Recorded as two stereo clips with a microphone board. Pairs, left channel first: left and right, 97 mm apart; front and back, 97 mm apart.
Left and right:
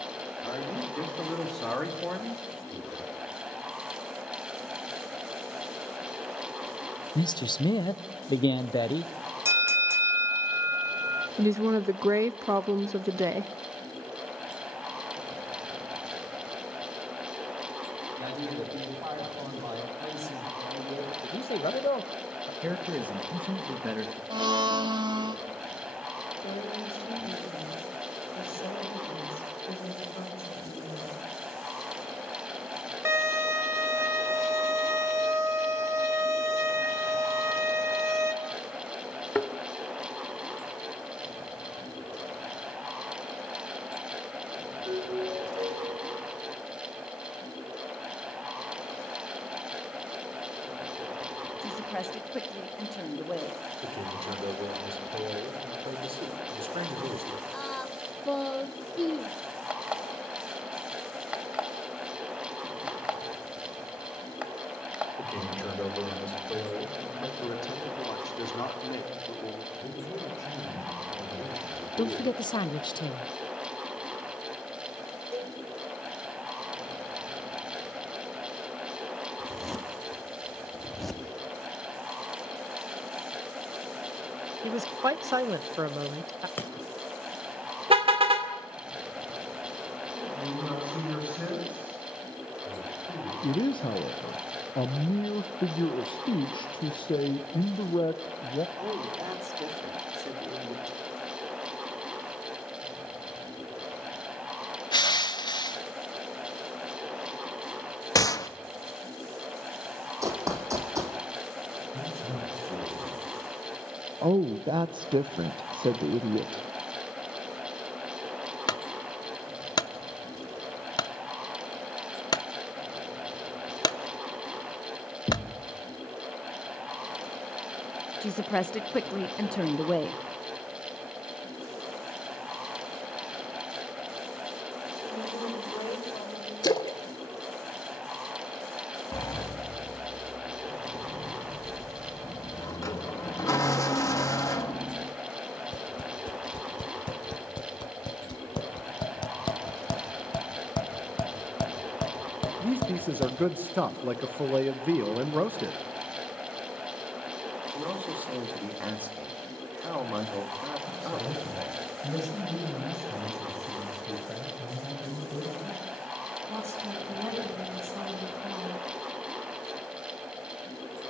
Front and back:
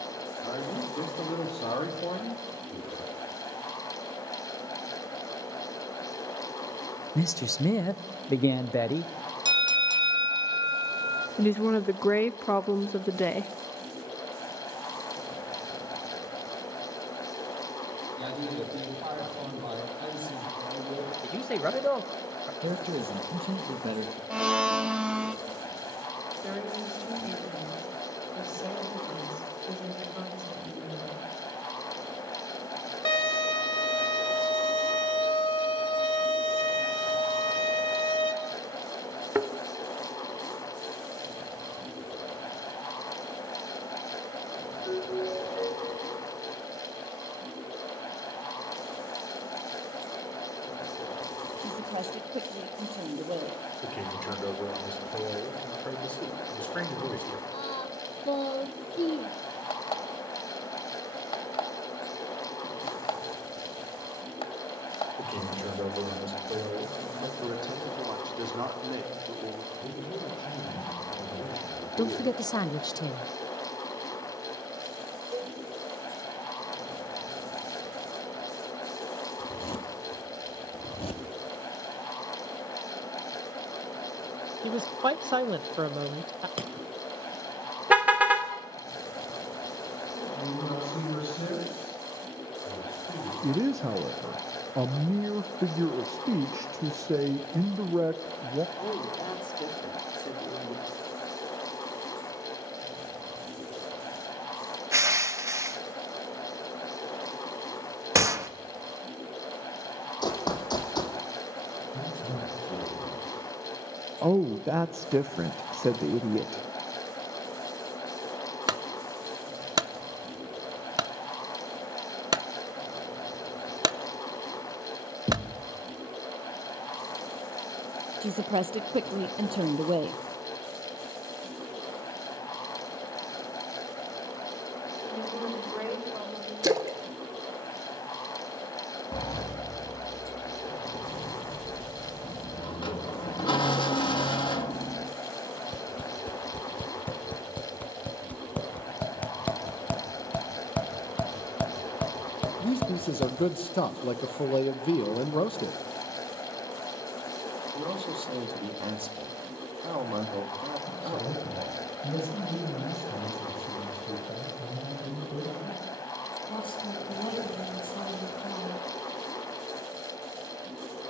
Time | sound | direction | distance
0.4 | a man speaking | 25° left | 3.5 m
7.2 | a man speaking | 55° left | 0.7 m
9.4 | a bell | 150° right | 0.8 m
11.4 | a woman speaking | 50° right | 0.5 m
18.2 | a man speaking | 145° right | 9 m
21.2 | a man speaking | 80° left | 1.7 m
22.6 | a man speaking | 165° right | 1.6 m
24.3 | a blender | 105° right | 0.9 m
26.4 | a woman speaking | 100° left | 6 m
33.0 | a violin | 30° right | 2.5 m
39.4 | a thud | 150° left | 1.1 m
44.9 | a doorbell | 55° right | 5 m
51.6 | a woman speaking | straight behind | 1.7 m
53.8 | a man speaking | 75° right | 3.5 m
57.5 | singing | 5° left | 1.2 m
59.7 | an alarm clock | 15° right | 3 m
65.2 | a man speaking | 165° left | 5 m
67.4 | a man speaking | 140° left | 3.5 m
69.7 | a man speaking | 25° left | 5 m
72.0 | a woman speaking | 50° left | 0.6 m
75.3 | a cowbell | 140° right | 1.0 m
79.4 | a zipper | straight ahead | 1.5 m
84.6 | a woman speaking | 145° right | 0.5 m
86.6 | breaking glass | 155° left | 2.5 m
87.9 | a car horn | 105° right | 2.5 m
90.1 | a man speaking | 15° right | 7 m
93.4 | a man speaking | 125° left | 0.8 m
98.8 | a woman speaking | 35° right | 2.5 m
104.9 | crushing | 120° left | 0.5 m
108.2 | a gunshot | 130° left | 0.9 m
110.2 | running footsteps | 35° right | 3 m
111.8 | a man speaking | 25° right | 7.5 m
114.2 | a woman speaking | 120° right | 0.6 m
118.7 | a clunk | 135° left | 0.6 m
125.3 | a thud | 130° left | 0.9 m
128.2 | a woman speaking | 170° left | 0.5 m
135.1 | a woman speaking | 120° left | 6 m
136.6 | a splash | 130° left | 2 m
139.1 | a sliding door | 35° left | 1.7 m
145.7 | tapping | 70° left | 2.0 m
152.6 | a man speaking | 20° right | 1.1 m
157.8 | a man speaking | 165° right | 3 m
160.9 | a man speaking | 5° right | 8 m
166.5 | a woman speaking | 30° right | 8.5 m